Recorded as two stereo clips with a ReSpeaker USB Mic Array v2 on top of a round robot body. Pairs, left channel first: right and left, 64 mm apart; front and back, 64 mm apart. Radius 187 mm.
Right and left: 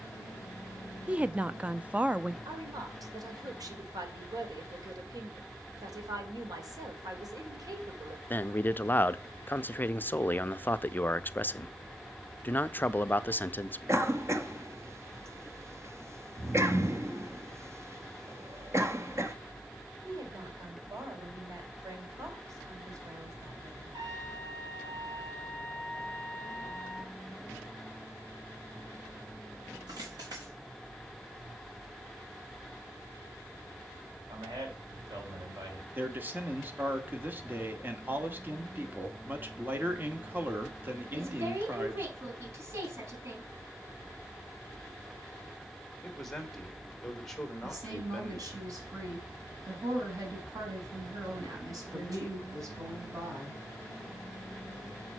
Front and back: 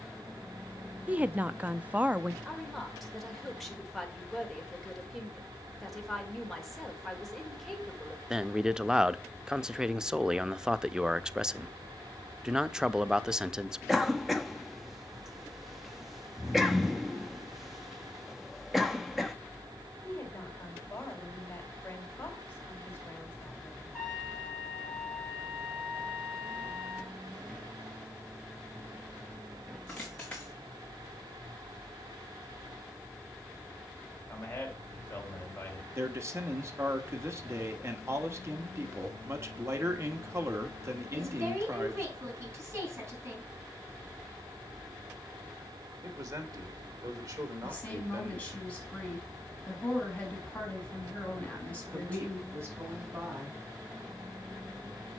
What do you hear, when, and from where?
1.1 s a woman speaking: 140° left, 0.7 m
2.5 s a woman speaking: 90° left, 3 m
8.3 s a man speaking: 110° right, 0.7 m
13.9 s a cough: 95° left, 1.6 m
20.0 s a woman speaking: 55° left, 3.5 m
23.9 s a trumpet: 100° left, 5.5 m
29.9 s a dropped coin: 80° left, 4 m
34.3 s a man speaking: 65° left, 4 m
36.0 s a man speaking: 145° left, 1.9 m
41.1 s a woman speaking: 130° left, 5 m
46.0 s a man speaking: 175° right, 2.5 m
47.6 s a woman speaking: 70° left, 4.5 m
51.9 s a woman speaking: 125° left, 5 m